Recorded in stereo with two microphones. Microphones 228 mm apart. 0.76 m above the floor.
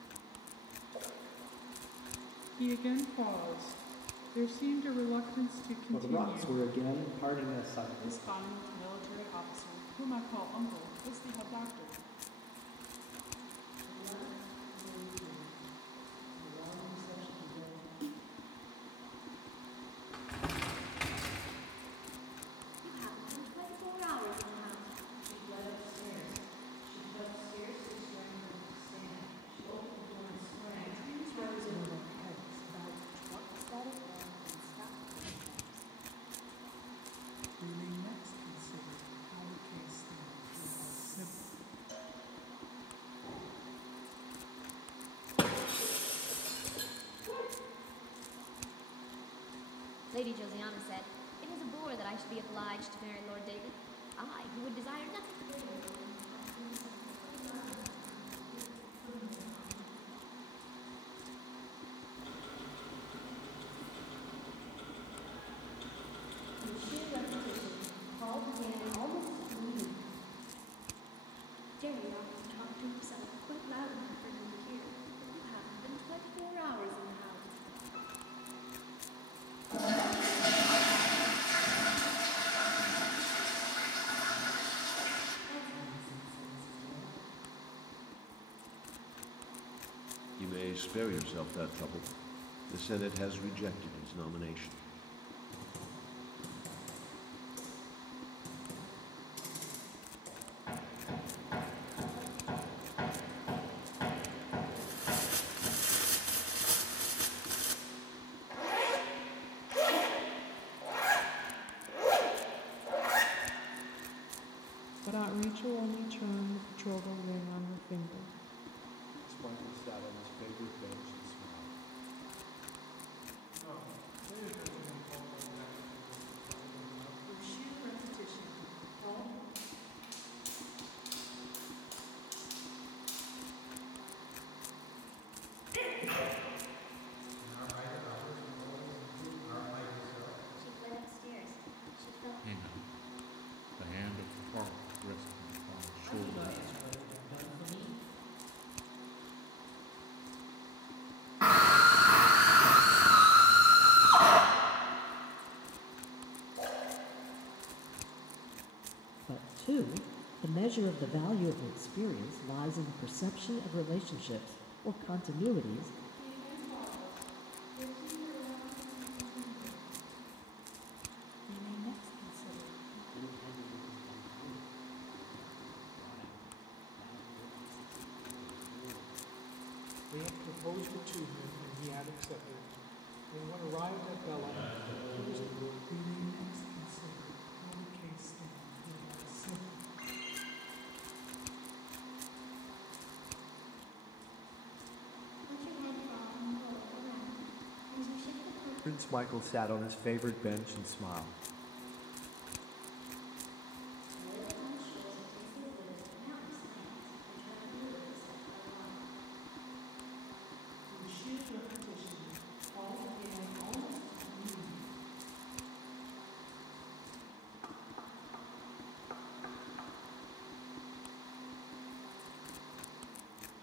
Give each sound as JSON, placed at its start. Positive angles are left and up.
{"t": 0.9, "sound": "a splash", "side_deg": -50, "distance_m": 1.6}
{"t": 2.6, "sound": "a woman speaking", "side_deg": 45, "distance_m": 1.1}
{"t": 5.9, "sound": "a man speaking", "side_deg": 35, "distance_m": 1.8}
{"t": 8.0, "sound": "a woman speaking", "side_deg": 25, "distance_m": 1.1}
{"t": 13.8, "sound": "a woman speaking", "side_deg": -55, "distance_m": 4.0}
{"t": 18.0, "sound": "a snare drum", "side_deg": -55, "distance_m": 0.9}
{"t": 20.1, "sound": "crumpling", "side_deg": 0, "distance_m": 1.8}
{"t": 22.8, "sound": "a woman speaking", "side_deg": -70, "distance_m": 2.0}
{"t": 25.2, "sound": "a woman speaking", "side_deg": 35, "distance_m": 7.0}
{"t": 30.9, "sound": "a woman speaking", "side_deg": -10, "distance_m": 3.0}
{"t": 33.5, "sound": "a woman speaking", "side_deg": -15, "distance_m": 1.4}
{"t": 35.1, "sound": "a whoosh", "side_deg": -5, "distance_m": 1.1}
{"t": 37.6, "sound": "a man speaking", "side_deg": -50, "distance_m": 1.1}
{"t": 40.4, "sound": "a hiss", "side_deg": -30, "distance_m": 0.9}
{"t": 41.9, "sound": "a cowbell", "side_deg": 45, "distance_m": 2.5}
{"t": 43.2, "sound": "breathing", "side_deg": 20, "distance_m": 4.0}
{"t": 45.4, "sound": "breaking glass", "side_deg": 20, "distance_m": 1.6}
{"t": 50.1, "sound": "a woman speaking", "side_deg": 5, "distance_m": 0.8}
{"t": 55.5, "sound": "a woman speaking", "side_deg": -60, "distance_m": 5.5}
{"t": 62.1, "sound": "ticking", "side_deg": 25, "distance_m": 4.0}
{"t": 66.6, "sound": "a woman speaking", "side_deg": 25, "distance_m": 2.0}
{"t": 71.8, "sound": "a woman speaking", "side_deg": -40, "distance_m": 2.0}
{"t": 75.3, "sound": "a woman speaking", "side_deg": -40, "distance_m": 1.5}
{"t": 77.9, "sound": "a piano", "side_deg": 45, "distance_m": 2.5}
{"t": 79.7, "sound": "a toilet flushing", "side_deg": 20, "distance_m": 1.4}
{"t": 85.5, "sound": "a woman speaking", "side_deg": 35, "distance_m": 6.5}
{"t": 90.4, "sound": "a man speaking", "side_deg": 5, "distance_m": 0.8}
{"t": 95.5, "sound": "typing on a keyboard", "side_deg": 75, "distance_m": 3.0}
{"t": 100.7, "sound": "hammering", "side_deg": 15, "distance_m": 1.7}
{"t": 104.8, "sound": "tearing paper", "side_deg": -70, "distance_m": 0.8}
{"t": 108.5, "sound": "a zipper", "side_deg": 15, "distance_m": 1.1}
{"t": 115.1, "sound": "a woman speaking", "side_deg": 25, "distance_m": 0.6}
{"t": 119.1, "sound": "a man speaking", "side_deg": 30, "distance_m": 1.1}
{"t": 123.5, "sound": "a woman speaking", "side_deg": 20, "distance_m": 4.0}
{"t": 127.3, "sound": "a woman speaking", "side_deg": 60, "distance_m": 2.5}
{"t": 129.6, "sound": "a pop", "side_deg": 30, "distance_m": 3.5}
{"t": 135.7, "sound": "a sneeze", "side_deg": -80, "distance_m": 3.0}
{"t": 137.4, "sound": "a man speaking", "side_deg": 75, "distance_m": 4.0}
{"t": 140.6, "sound": "a woman speaking", "side_deg": 45, "distance_m": 3.0}
{"t": 142.4, "sound": "a man speaking", "side_deg": -45, "distance_m": 0.8}
{"t": 146.0, "sound": "a man speaking", "side_deg": 75, "distance_m": 3.5}
{"t": 151.4, "sound": "a scream", "side_deg": -15, "distance_m": 1.2}
{"t": 156.6, "sound": "a splash", "side_deg": 85, "distance_m": 4.0}
{"t": 159.3, "sound": "a man speaking", "side_deg": 25, "distance_m": 0.5}
{"t": 166.2, "sound": "a woman speaking", "side_deg": 35, "distance_m": 5.5}
{"t": 171.5, "sound": "a man speaking", "side_deg": 30, "distance_m": 1.0}
{"t": 173.1, "sound": "a man speaking", "side_deg": 40, "distance_m": 1.3}
{"t": 180.1, "sound": "a man speaking", "side_deg": -20, "distance_m": 1.1}
{"t": 184.4, "sound": "a man speaking", "side_deg": 55, "distance_m": 5.0}
{"t": 185.9, "sound": "a man speaking", "side_deg": 60, "distance_m": 3.0}
{"t": 190.0, "sound": "a ringtone", "side_deg": -60, "distance_m": 3.5}
{"t": 195.5, "sound": "a woman speaking", "side_deg": -80, "distance_m": 3.5}
{"t": 198.8, "sound": "a man speaking", "side_deg": 10, "distance_m": 0.6}
{"t": 204.2, "sound": "a woman speaking", "side_deg": -80, "distance_m": 6.5}
{"t": 210.9, "sound": "a woman speaking", "side_deg": -30, "distance_m": 6.0}
{"t": 217.6, "sound": "knocking", "side_deg": -45, "distance_m": 1.7}